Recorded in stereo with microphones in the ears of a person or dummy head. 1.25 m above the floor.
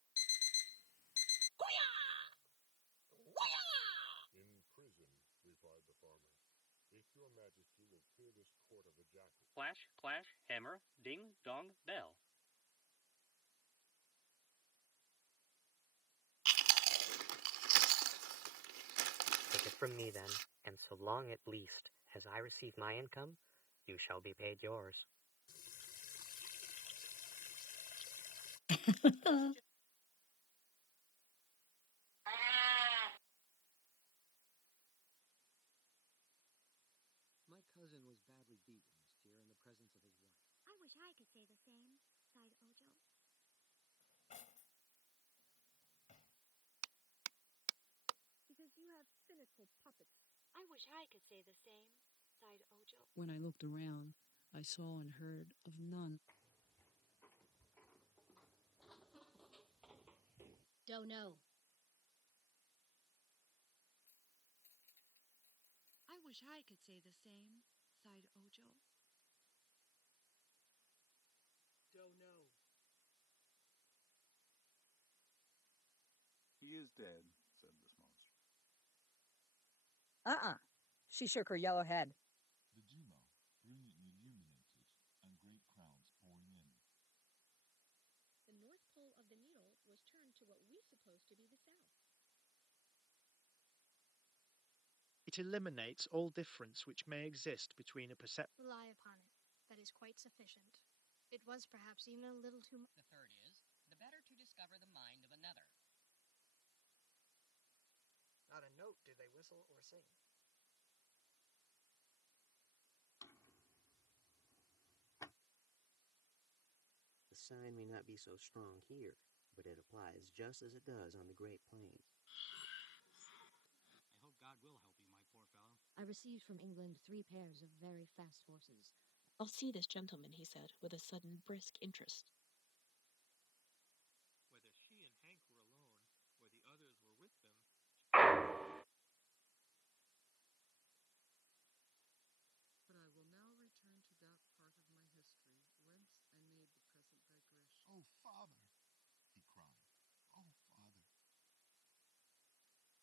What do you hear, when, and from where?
0.2 s an alarm clock: 40° left (ahead or behind)
1.6 s a shout: 30° right (ahead or behind)
4.3 s a man speaking: 40° right (ahead or behind)
9.6 s a man speaking: 5° left (ahead or behind)
16.4 s chewing: 70° right (ahead or behind)
19.5 s a man speaking: 10° right (ahead or behind)
25.5 s a running tap: 45° left (ahead or behind)
28.7 s a giggle: 40° left (ahead or behind)
32.3 s a cat meowing: 20° right (ahead or behind)
37.5 s a man speaking: 5° right (ahead or behind)
40.7 s a woman speaking: 15° right (ahead or behind)
44.0 s cutlery clinking: 35° left (ahead or behind)
46.8 s a clap: 80° right
48.5 s a woman speaking: 15° right (ahead or behind)
50.5 s a woman speaking: 5° right (ahead or behind)
53.2 s a woman speaking: 35° left (ahead or behind)
56.3 s footsteps: 10° left (ahead or behind); by 60.7 s 20° right (ahead or behind)
60.9 s a woman speaking: 25° right (ahead or behind)
64.0 s keys jangling: 15° left (ahead or behind)
66.1 s a woman speaking: centre (ahead or behind)
71.9 s a woman speaking: 45° left (ahead or behind)
76.6 s a man speaking: 15° left (ahead or behind)
80.2 s a woman speaking: 10° left (ahead or behind)
82.7 s a man speaking: 25° right (ahead or behind)
88.5 s a woman speaking: 30° right (ahead or behind)
95.3 s a man speaking: 5° right (ahead or behind)
98.6 s a woman speaking: 80° right
103.0 s a man speaking: 45° right (ahead or behind)
108.5 s a man speaking: 75° right (ahead or behind)
113.2 s a drawer: 15° left (ahead or behind)
117.3 s a man speaking: 55° right (ahead or behind)
122.3 s breathing: 65° left (ahead or behind)
124.1 s a man speaking: 5° right (ahead or behind)
126.0 s a woman speaking: 70° right (ahead or behind)
129.4 s a woman speaking: 35° left (ahead or behind)
134.5 s a man speaking: 10° right (ahead or behind)
138.1 s a clunk: 5° right (ahead or behind)
142.9 s a woman speaking: 75° right (ahead or behind)
147.8 s a man speaking: 50° right (ahead or behind)